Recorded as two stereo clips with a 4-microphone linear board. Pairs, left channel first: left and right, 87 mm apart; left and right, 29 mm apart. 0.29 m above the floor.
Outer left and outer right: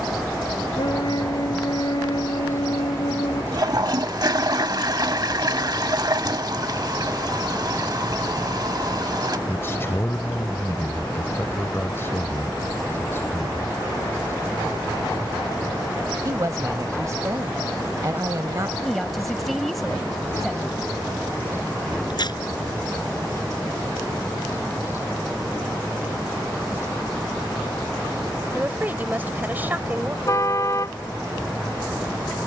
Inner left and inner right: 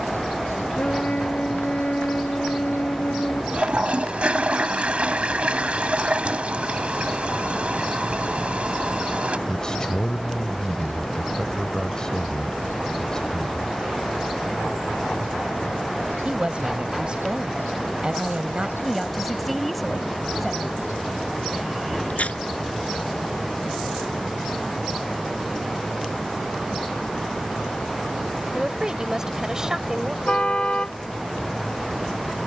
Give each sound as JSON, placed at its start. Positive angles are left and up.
{"t": 0.8, "sound": "a trumpet", "side_deg": 70}
{"t": 3.5, "sound": "a toilet flushing", "side_deg": -55}
{"t": 9.5, "sound": "a man speaking", "side_deg": 30}
{"t": 16.2, "sound": "a woman speaking", "side_deg": -40}
{"t": 18.8, "sound": "a woman speaking", "side_deg": 0}
{"t": 22.1, "sound": "tearing paper", "side_deg": 60}
{"t": 28.5, "sound": "a woman speaking", "side_deg": -25}
{"t": 30.3, "sound": "a car horn", "side_deg": 40}